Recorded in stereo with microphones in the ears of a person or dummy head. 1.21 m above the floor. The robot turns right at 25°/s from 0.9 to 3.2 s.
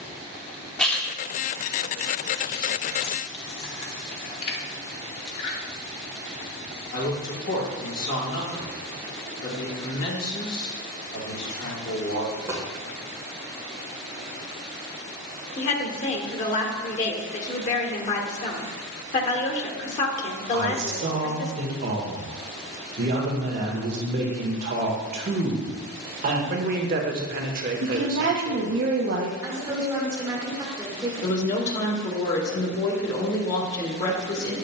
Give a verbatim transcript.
I looked to port and saw nothing but the immenseness of these tranquil waters. He had been saying for the last three days that you would bury him by the stone. But Alyosha, Kropotkin, the last... I saw it all. The other man was making talk too. And when we endeavoured to penetrate those... Imagine a weary life. I suppose you are Mister Matthew Cuthbert. There was no time for words, and the boy could only walk in breathless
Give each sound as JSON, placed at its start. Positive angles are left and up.
{"t": 0.8, "sound": "a splash", "side_deg": 5, "distance_m": 0.9}
{"t": 6.9, "sound": "a man speaking", "side_deg": 75, "distance_m": 2.5}
{"t": 12.3, "sound": "a dropped coin", "side_deg": -10, "distance_m": 1.0}
{"t": 15.6, "sound": "a woman speaking", "side_deg": 40, "distance_m": 1.2}
{"t": 20.5, "sound": "a man speaking", "side_deg": -50, "distance_m": 1.6}
{"t": 26.5, "sound": "a man speaking", "side_deg": -45, "distance_m": 0.9}
{"t": 27.8, "sound": "a woman speaking", "side_deg": -60, "distance_m": 0.8}
{"t": 29.4, "sound": "a woman speaking", "side_deg": -15, "distance_m": 1.8}
{"t": 31.2, "sound": "a woman speaking", "side_deg": 60, "distance_m": 1.5}